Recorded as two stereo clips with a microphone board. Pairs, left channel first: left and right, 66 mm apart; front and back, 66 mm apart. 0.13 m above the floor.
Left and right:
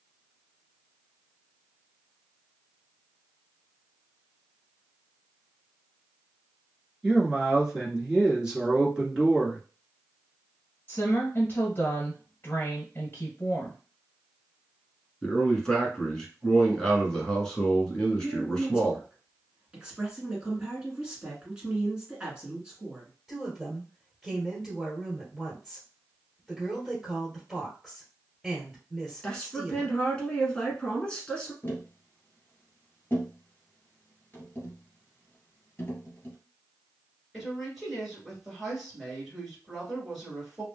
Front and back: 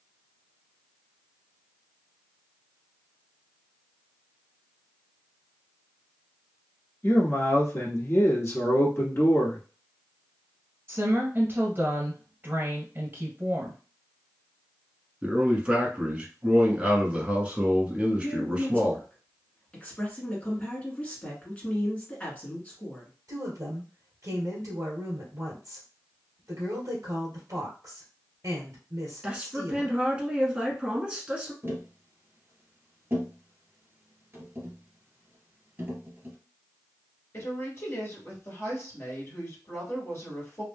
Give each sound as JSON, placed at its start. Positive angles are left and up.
{"t": 7.0, "sound": "a man speaking", "azimuth_deg": -20, "distance_m": 1.6}
{"t": 10.9, "sound": "a woman speaking", "azimuth_deg": 135, "distance_m": 1.9}
{"t": 15.2, "sound": "a man speaking", "azimuth_deg": 145, "distance_m": 1.2}
{"t": 18.2, "sound": "a woman speaking", "azimuth_deg": -35, "distance_m": 1.6}
{"t": 23.3, "sound": "a woman speaking", "azimuth_deg": -175, "distance_m": 1.7}
{"t": 29.2, "sound": "a woman speaking", "azimuth_deg": 135, "distance_m": 1.2}
{"t": 31.6, "sound": "tapping", "azimuth_deg": 140, "distance_m": 2.0}
{"t": 37.3, "sound": "a woman speaking", "azimuth_deg": -5, "distance_m": 2.0}